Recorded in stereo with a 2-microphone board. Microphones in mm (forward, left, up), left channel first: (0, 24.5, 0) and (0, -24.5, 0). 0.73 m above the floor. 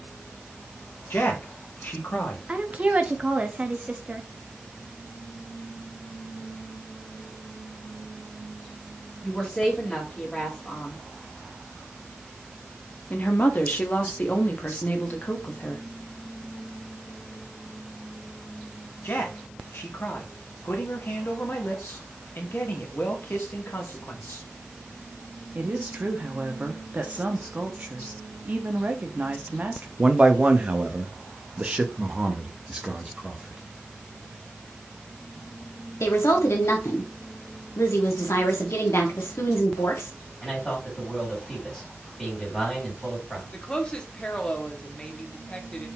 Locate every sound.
1.1 s a man speaking: 45° left (ahead or behind), 1.2 m
2.5 s a woman speaking: 30° right (ahead or behind), 0.6 m
9.2 s a woman speaking: 20° left (ahead or behind), 1.6 m
13.1 s a woman speaking: 35° left (ahead or behind), 0.9 m
19.0 s a man speaking: 45° left (ahead or behind), 1.2 m
25.6 s a woman speaking: 35° right (ahead or behind), 0.8 m
30.0 s a man speaking: 30° right (ahead or behind), 0.6 m
32.0 s a man speaking: 20° right (ahead or behind), 0.8 m
36.0 s a woman speaking: 65° left (ahead or behind), 1.1 m
40.4 s a man speaking: 5° left (ahead or behind), 2 m
43.5 s a woman speaking: 20° left (ahead or behind), 1.1 m